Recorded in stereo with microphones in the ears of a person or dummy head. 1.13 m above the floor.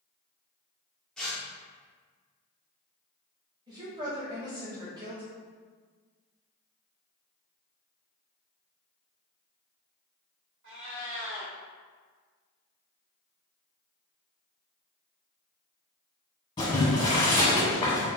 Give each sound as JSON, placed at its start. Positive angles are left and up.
{"t": 1.2, "sound": "tearing paper", "side_deg": 5, "distance_m": 0.6}
{"t": 3.7, "sound": "a woman speaking", "side_deg": -20, "distance_m": 1.4}
{"t": 10.6, "sound": "a cat meowing", "side_deg": -60, "distance_m": 1.7}
{"t": 16.6, "sound": "boiling", "side_deg": 20, "distance_m": 1.2}